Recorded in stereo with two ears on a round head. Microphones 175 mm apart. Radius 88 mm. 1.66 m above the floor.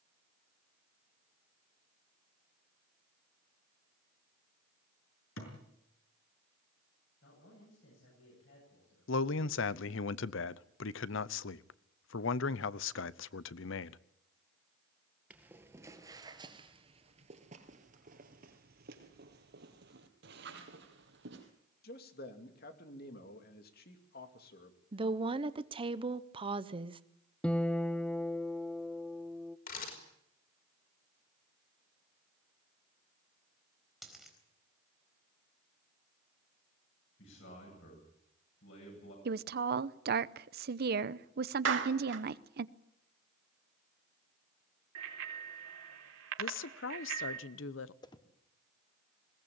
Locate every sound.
5.4 s a thud: 75° left (ahead or behind), 6 m
7.2 s a man speaking: 75° left (ahead or behind), 9.5 m
9.1 s a man speaking: 70° left (ahead or behind), 0.8 m
15.3 s footsteps: 5° right (ahead or behind), 2 m; by 21.5 s 65° right (ahead or behind), 4 m
21.8 s a man speaking: 50° left (ahead or behind), 2.5 m
24.9 s a woman speaking: 25° right (ahead or behind), 0.9 m
27.4 s a guitar: 5° left (ahead or behind), 0.8 m
29.7 s a camera shutter: 45° left (ahead or behind), 5 m
34.0 s a dropped coin: centre (ahead or behind), 4 m
37.2 s a man speaking: 75° left (ahead or behind), 9 m
39.2 s a woman speaking: 50° right (ahead or behind), 0.7 m
41.6 s a clap: 65° right (ahead or behind), 2 m
45.0 s a bicycle bell: 80° right, 4 m
46.4 s a woman speaking: 70° left (ahead or behind), 0.8 m
48.0 s a whoosh: 25° left (ahead or behind), 1.3 m